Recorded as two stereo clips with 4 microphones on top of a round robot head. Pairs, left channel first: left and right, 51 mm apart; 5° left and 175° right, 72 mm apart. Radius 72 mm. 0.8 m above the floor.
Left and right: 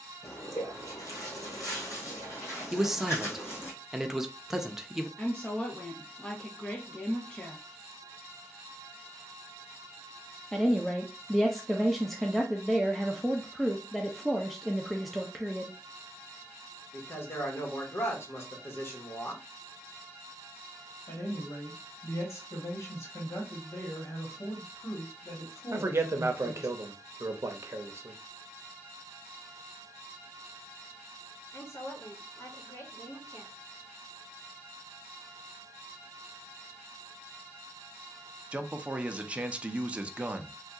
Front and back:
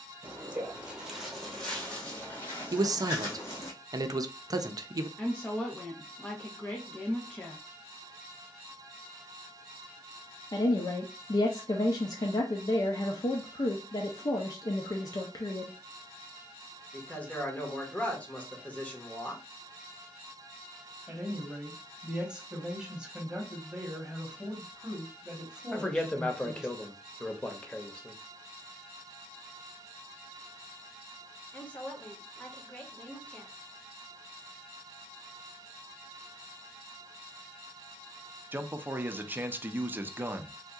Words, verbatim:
Yeah. He was silent, and it was pleasant even. And so it went, like a great game of chess. At any rate, the excavations conducted there have afforded proof that it flourished in the prehistoric period. Because there are no more drugs, must the physician walk? At any rate, the excavations conducted there have afforded proof that it flourished. I forget them after I kill them, he replied carelessly. And so it went, like a great game of chess. Jump before he has a chance to use his gun.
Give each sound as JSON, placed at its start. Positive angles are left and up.
{"t": 0.2, "sound": "footsteps", "azimuth_deg": 135, "distance_m": 1.2}
{"t": 2.7, "sound": "a man speaking", "azimuth_deg": -175, "distance_m": 0.5}
{"t": 5.2, "sound": "a woman speaking", "azimuth_deg": 45, "distance_m": 0.9}
{"t": 10.5, "sound": "a woman speaking", "azimuth_deg": 0, "distance_m": 0.6}
{"t": 16.9, "sound": "a man speaking", "azimuth_deg": 70, "distance_m": 1.3}
{"t": 21.1, "sound": "a woman speaking", "azimuth_deg": 105, "distance_m": 1.3}
{"t": 25.7, "sound": "a man speaking", "azimuth_deg": -70, "distance_m": 0.7}
{"t": 31.5, "sound": "a woman speaking", "azimuth_deg": 75, "distance_m": 1.3}
{"t": 38.5, "sound": "a man speaking", "azimuth_deg": -135, "distance_m": 0.5}